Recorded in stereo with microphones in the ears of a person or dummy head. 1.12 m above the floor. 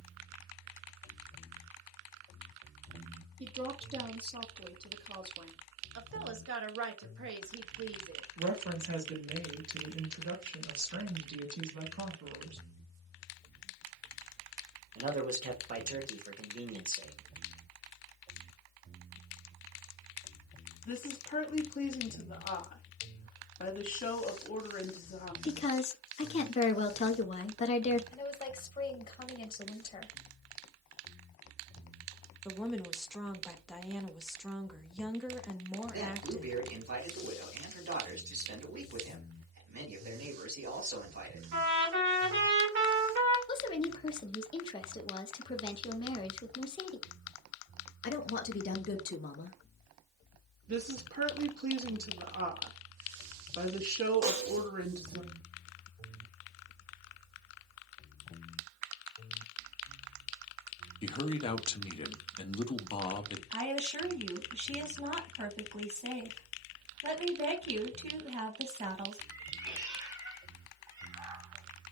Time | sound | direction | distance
3.4 | a woman speaking | 30° right (ahead or behind) | 1.5 m
6.0 | a woman speaking | 70° right (ahead or behind) | 1.1 m
8.4 | a woman speaking | 75° right (ahead or behind) | 2 m
14.9 | a man speaking | 40° right (ahead or behind) | 1.2 m
20.9 | a woman speaking | 40° left (ahead or behind) | 1.1 m
25.4 | a woman speaking | 30° left (ahead or behind) | 0.5 m
28.1 | a woman speaking | 25° left (ahead or behind) | 1.4 m
32.5 | a woman speaking | centre (ahead or behind) | 0.7 m
35.9 | a man speaking | 60° right (ahead or behind) | 3.5 m
41.5 | a trumpet | 55° right (ahead or behind) | 2.5 m
43.5 | a woman speaking | 25° left (ahead or behind) | 0.7 m
48.0 | a woman speaking | 40° left (ahead or behind) | 0.5 m
50.7 | a woman speaking | 50° right (ahead or behind) | 1.7 m
54.2 | a snare drum | 70° right (ahead or behind) | 1.3 m
61.0 | a man speaking | 25° left (ahead or behind) | 0.6 m
63.5 | a woman speaking | 30° right (ahead or behind) | 1.4 m
69.3 | a cat meowing | 20° right (ahead or behind) | 1.7 m